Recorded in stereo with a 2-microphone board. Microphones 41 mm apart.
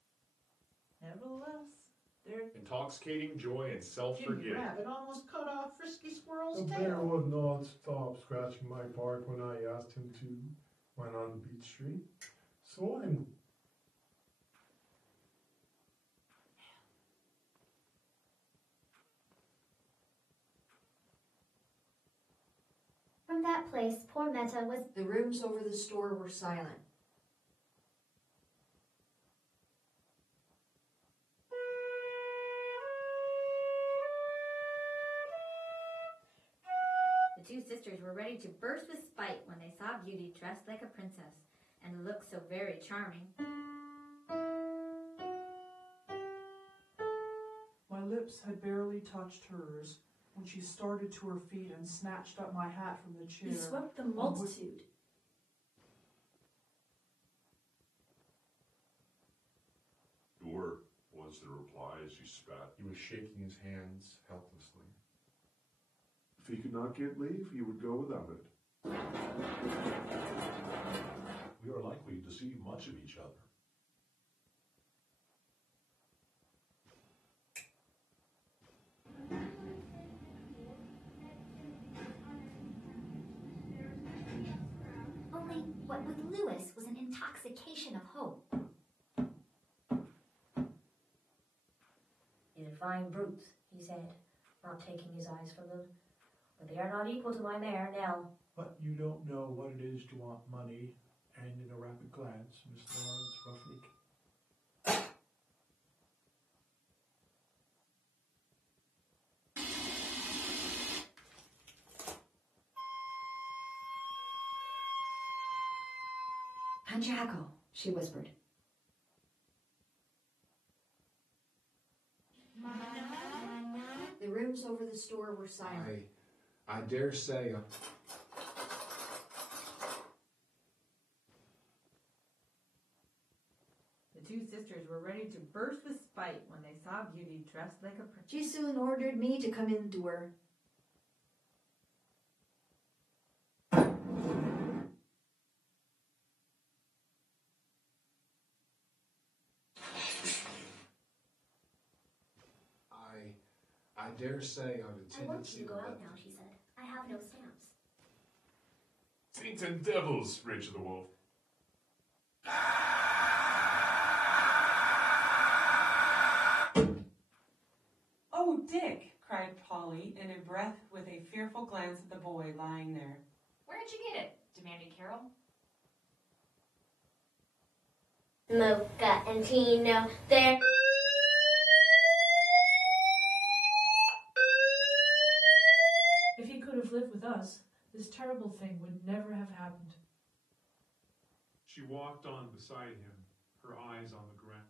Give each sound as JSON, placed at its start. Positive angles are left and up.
{"t": 1.0, "sound": "a woman speaking", "side_deg": -55, "distance_m": 2.0}
{"t": 2.5, "sound": "a man speaking", "side_deg": -25, "distance_m": 0.7}
{"t": 4.2, "sound": "a woman speaking", "side_deg": -45, "distance_m": 1.8}
{"t": 6.5, "sound": "a man speaking", "side_deg": -20, "distance_m": 1.5}
{"t": 12.2, "sound": "a finger snap", "side_deg": -35, "distance_m": 1.2}
{"t": 16.6, "sound": "whispering", "side_deg": -35, "distance_m": 1.6}
{"t": 23.3, "sound": "a woman speaking", "side_deg": -30, "distance_m": 1.6}
{"t": 24.9, "sound": "a woman speaking", "side_deg": 30, "distance_m": 1.3}
{"t": 31.5, "sound": "a flute", "side_deg": -50, "distance_m": 1.4}
{"t": 37.4, "sound": "a woman speaking", "side_deg": 35, "distance_m": 0.9}
{"t": 43.4, "sound": "a piano", "side_deg": 50, "distance_m": 0.9}
{"t": 47.9, "sound": "a woman speaking", "side_deg": -40, "distance_m": 1.6}
{"t": 53.5, "sound": "a woman speaking", "side_deg": 30, "distance_m": 1.4}
{"t": 60.4, "sound": "a man speaking", "side_deg": -40, "distance_m": 1.3}
{"t": 62.8, "sound": "a man speaking", "side_deg": -35, "distance_m": 1.6}
{"t": 66.4, "sound": "a man speaking", "side_deg": 25, "distance_m": 0.8}
{"t": 68.8, "sound": "running footsteps", "side_deg": -40, "distance_m": 1.1}
{"t": 71.6, "sound": "a man speaking", "side_deg": 30, "distance_m": 1.3}
{"t": 77.5, "sound": "a finger snap", "side_deg": 30, "distance_m": 1.1}
{"t": 79.0, "sound": "a child speaking", "side_deg": 25, "distance_m": 0.9}
{"t": 85.3, "sound": "a woman speaking", "side_deg": 10, "distance_m": 1.0}
{"t": 88.5, "sound": "footsteps", "side_deg": 5, "distance_m": 0.9}
{"t": 92.5, "sound": "a woman speaking", "side_deg": -50, "distance_m": 1.7}
{"t": 98.6, "sound": "a man speaking", "side_deg": -65, "distance_m": 1.7}
{"t": 102.9, "sound": "a bell", "side_deg": -25, "distance_m": 1.3}
{"t": 104.9, "sound": "dishes clattering", "side_deg": 40, "distance_m": 1.0}
{"t": 109.6, "sound": "a camera shutter", "side_deg": -75, "distance_m": 1.1}
{"t": 111.2, "sound": "footsteps", "side_deg": -5, "distance_m": 0.7}
{"t": 112.8, "sound": "a flute", "side_deg": -25, "distance_m": 0.7}
{"t": 116.9, "sound": "a woman speaking", "side_deg": 25, "distance_m": 1.4}
{"t": 122.3, "sound": "a cupboard door", "side_deg": 30, "distance_m": 1.0}
{"t": 124.2, "sound": "a woman speaking", "side_deg": -45, "distance_m": 1.7}
{"t": 125.6, "sound": "a man speaking", "side_deg": -35, "distance_m": 1.6}
{"t": 127.7, "sound": "cutlery clinking", "side_deg": 30, "distance_m": 0.8}
{"t": 134.1, "sound": "a woman speaking", "side_deg": -45, "distance_m": 1.4}
{"t": 138.3, "sound": "a woman speaking", "side_deg": -25, "distance_m": 0.8}
{"t": 143.7, "sound": "a sliding door", "side_deg": -65, "distance_m": 1.2}
{"t": 149.8, "sound": "a sneeze", "side_deg": 10, "distance_m": 1.1}
{"t": 152.9, "sound": "a man speaking", "side_deg": -15, "distance_m": 1.0}
{"t": 155.1, "sound": "a woman speaking", "side_deg": 20, "distance_m": 1.4}
{"t": 159.3, "sound": "a man speaking", "side_deg": -10, "distance_m": 1.1}
{"t": 162.4, "sound": "breathing", "side_deg": 50, "distance_m": 0.9}
{"t": 166.8, "sound": "a thud", "side_deg": -70, "distance_m": 1.0}
{"t": 168.3, "sound": "a woman speaking", "side_deg": -45, "distance_m": 2.0}
{"t": 173.7, "sound": "a woman speaking", "side_deg": 15, "distance_m": 1.2}
{"t": 178.5, "sound": "singing", "side_deg": -50, "distance_m": 1.9}
{"t": 180.6, "sound": "an alarm", "side_deg": -20, "distance_m": 1.5}
{"t": 186.4, "sound": "a woman speaking", "side_deg": -30, "distance_m": 1.7}
{"t": 191.7, "sound": "a man speaking", "side_deg": 10, "distance_m": 1.0}